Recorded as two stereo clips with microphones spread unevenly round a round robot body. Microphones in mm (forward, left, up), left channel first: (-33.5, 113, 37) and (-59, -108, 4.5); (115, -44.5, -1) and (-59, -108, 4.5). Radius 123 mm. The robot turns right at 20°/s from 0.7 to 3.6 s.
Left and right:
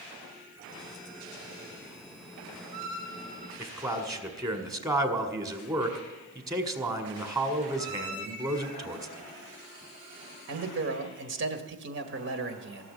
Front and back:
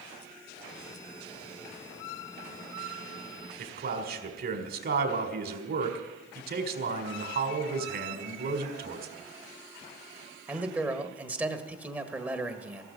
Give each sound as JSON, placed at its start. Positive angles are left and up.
{"t": 3.6, "sound": "a man speaking", "azimuth_deg": -155, "distance_m": 1.8}
{"t": 10.5, "sound": "a man speaking", "azimuth_deg": -80, "distance_m": 1.5}